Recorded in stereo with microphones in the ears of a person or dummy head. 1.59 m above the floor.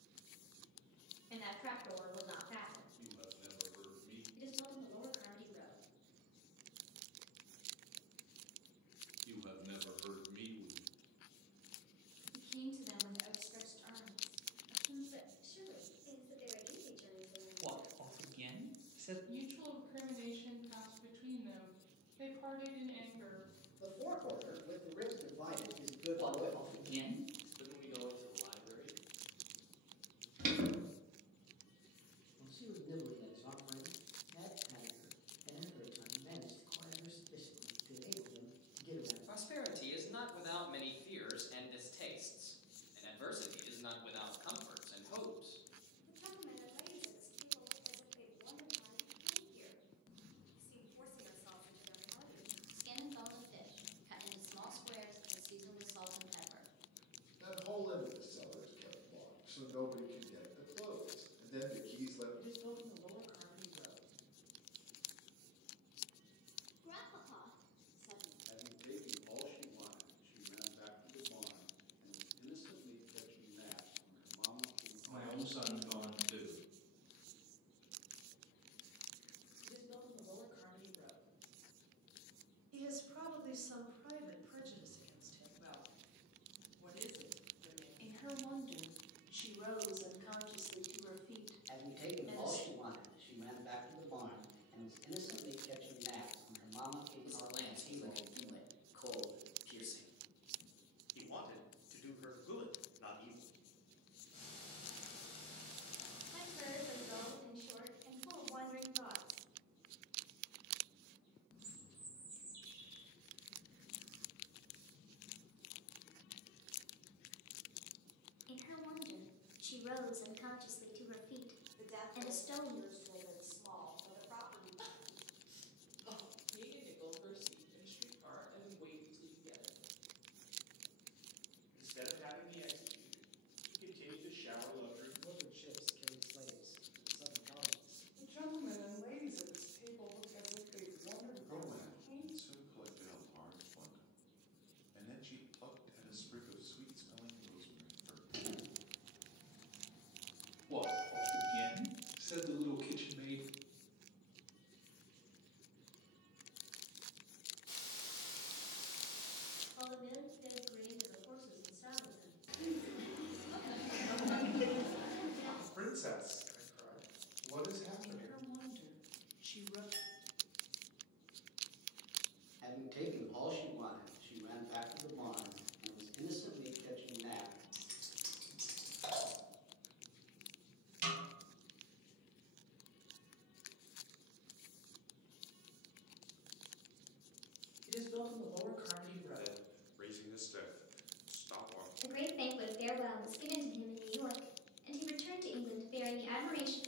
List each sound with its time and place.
1.3 s a woman speaking: 10° left (ahead or behind), 0.9 m
3.0 s a man speaking: 15° right (ahead or behind), 1.2 m
4.4 s a woman speaking: 50° left (ahead or behind), 1.0 m
9.2 s a man speaking: 80° right, 0.6 m
12.3 s a woman speaking: 25° right (ahead or behind), 1.6 m
15.1 s a woman speaking: 55° left (ahead or behind), 1.3 m
17.6 s a man speaking: 35° right (ahead or behind), 0.5 m
19.3 s a woman speaking: 25° right (ahead or behind), 0.9 m
23.8 s a man speaking: 55° left (ahead or behind), 1.3 m
26.2 s a man speaking: 65° left (ahead or behind), 1.0 m
27.6 s a man speaking: 50° left (ahead or behind), 0.7 m
30.4 s an alarm: 55° right (ahead or behind), 0.8 m
32.4 s a man speaking: 20° left (ahead or behind), 0.7 m
39.3 s a man speaking: 60° left (ahead or behind), 0.6 m
46.1 s a woman speaking: 65° left (ahead or behind), 0.8 m
52.7 s a woman speaking: 65° right (ahead or behind), 0.7 m
57.4 s a man speaking: 25° left (ahead or behind), 0.9 m
62.4 s a woman speaking: 20° left (ahead or behind), 1.0 m
66.8 s a woman speaking: 40° left (ahead or behind), 0.5 m
68.5 s a man speaking: 75° left (ahead or behind), 0.8 m
75.1 s a man speaking: 20° right (ahead or behind), 1.6 m
79.7 s a woman speaking: 55° left (ahead or behind), 1.3 m
82.7 s a woman speaking: 85° right, 0.8 m
85.6 s a woman speaking: 85° left, 1.0 m
88.0 s a woman speaking: 30° left (ahead or behind), 0.8 m
91.7 s a man speaking: 5° right (ahead or behind), 1.5 m
97.2 s a man speaking: 60° left (ahead or behind), 0.8 m
101.2 s a man speaking: 70° left (ahead or behind), 0.7 m
104.3 s ticking: 30° left (ahead or behind), 1.3 m
106.3 s a woman speaking: 5° right (ahead or behind), 1.4 m
111.6 s a bird: 65° right (ahead or behind), 1.3 m
118.5 s a woman speaking: 75° left (ahead or behind), 0.6 m
121.8 s a woman speaking: 20° right (ahead or behind), 1.5 m
124.8 s crying: 10° left (ahead or behind), 1.2 m
126.5 s a woman speaking: 25° left (ahead or behind), 0.9 m
131.8 s a man speaking: 30° right (ahead or behind), 1.1 m
135.2 s a man speaking: 5° left (ahead or behind), 0.9 m
138.2 s a woman speaking: 35° left (ahead or behind), 1.0 m
141.4 s a man speaking: 20° left (ahead or behind), 0.7 m
148.3 s an alarm: 25° right (ahead or behind), 1.2 m
150.7 s a man speaking: 30° right (ahead or behind), 1.4 m
157.7 s a hiss: 20° left (ahead or behind), 1.0 m
159.8 s a woman speaking: 60° left (ahead or behind), 1.5 m
162.5 s laughter: 60° left (ahead or behind), 0.5 m
165.8 s a man speaking: 10° right (ahead or behind), 1.6 m
168.0 s a woman speaking: 45° left (ahead or behind), 0.6 m
169.9 s a clink: 25° right (ahead or behind), 1.5 m
172.6 s a man speaking: 70° right (ahead or behind), 1.1 m
177.7 s scissors: 10° right (ahead or behind), 1.4 m
181.0 s a snare drum: 55° right (ahead or behind), 1.1 m
187.9 s a woman speaking: 40° left (ahead or behind), 1.2 m
189.4 s a man speaking: 75° left (ahead or behind), 0.6 m
192.0 s a woman speaking: 65° left (ahead or behind), 1.1 m